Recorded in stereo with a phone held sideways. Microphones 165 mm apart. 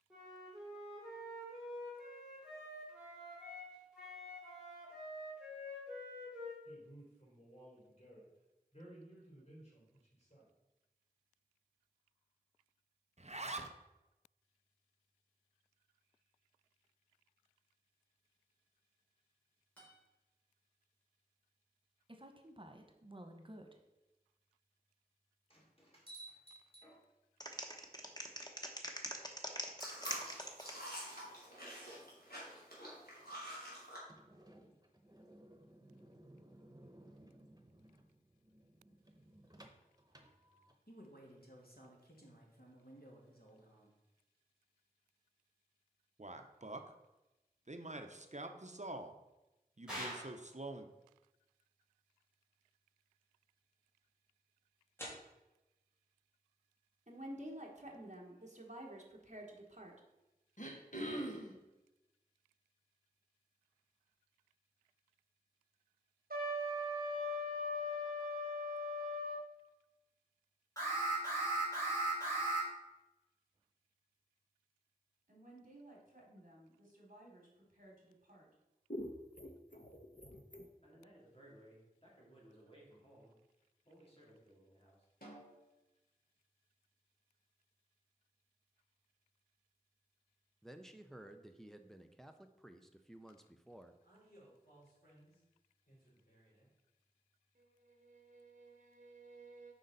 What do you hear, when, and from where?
0.1 s a flute: 5° right (ahead or behind), 2.5 m
6.7 s a man speaking: 45° left (ahead or behind), 4 m
13.2 s a zipper: 45° right (ahead or behind), 0.6 m
19.8 s a guitar: 10° left (ahead or behind), 4 m
22.1 s a woman speaking: 35° right (ahead or behind), 0.9 m
25.5 s a bell: 35° left (ahead or behind), 1.6 m
27.4 s a clap: 25° left (ahead or behind), 0.8 m
29.8 s chewing: 80° left, 2.5 m
34.1 s a sliding door: 25° right (ahead or behind), 0.8 m
40.9 s a man speaking: 80° left, 1.8 m
46.2 s a man speaking: 50° right (ahead or behind), 0.7 m
49.9 s a gunshot: 5° right (ahead or behind), 3.5 m
55.0 s tearing paper: 15° left (ahead or behind), 1.9 m
57.1 s a woman speaking: 50° right (ahead or behind), 1.4 m
60.6 s throat clearing: 55° left (ahead or behind), 1.2 m
66.3 s a trumpet: 70° right (ahead or behind), 1.4 m
70.8 s an alarm: 20° left (ahead or behind), 4 m
75.3 s a woman speaking: 55° right (ahead or behind), 2.5 m
78.9 s scissors: 60° left (ahead or behind), 0.9 m
80.8 s a man speaking: 40° left (ahead or behind), 3 m
85.2 s a snare drum: 70° left (ahead or behind), 1.8 m
90.6 s a man speaking: 5° left (ahead or behind), 0.5 m
94.0 s a man speaking: 80° left, 4.5 m
97.5 s a violin: 55° right (ahead or behind), 1.1 m